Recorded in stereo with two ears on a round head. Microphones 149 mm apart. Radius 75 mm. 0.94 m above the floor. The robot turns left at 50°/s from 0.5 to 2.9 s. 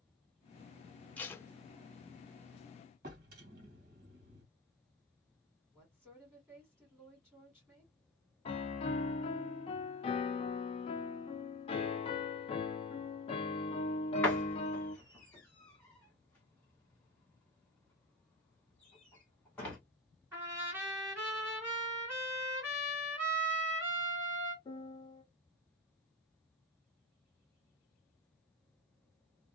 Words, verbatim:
What sort of a face did Lloyd George make?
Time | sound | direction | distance
1.2 | tape being pulled | 10° left (ahead or behind) | 0.6 m
3.0 | a drawer | 60° right (ahead or behind) | 1.6 m
5.7 | a woman speaking | 15° right (ahead or behind) | 2.5 m
8.4 | a piano | 35° left (ahead or behind) | 0.5 m
14.2 | a door slam | 5° left (ahead or behind) | 1.4 m
20.3 | a trumpet | 15° right (ahead or behind) | 2.5 m
24.6 | a piano | 25° left (ahead or behind) | 0.5 m